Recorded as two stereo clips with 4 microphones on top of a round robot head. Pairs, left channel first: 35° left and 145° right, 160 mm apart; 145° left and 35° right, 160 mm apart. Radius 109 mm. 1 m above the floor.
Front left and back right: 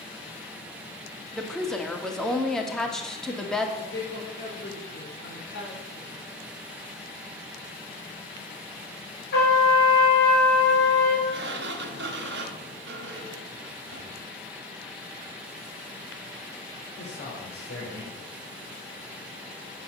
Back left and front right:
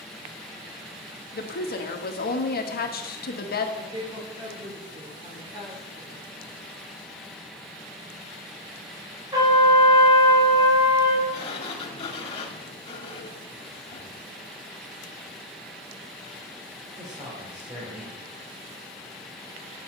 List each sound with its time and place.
1.3 s a woman speaking: 125° left, 1.8 m
3.8 s a woman speaking: 25° left, 4 m
9.3 s a trumpet: 30° left, 4.5 m
11.3 s a sliding door: 160° right, 1.4 m
17.0 s a man speaking: 30° left, 4 m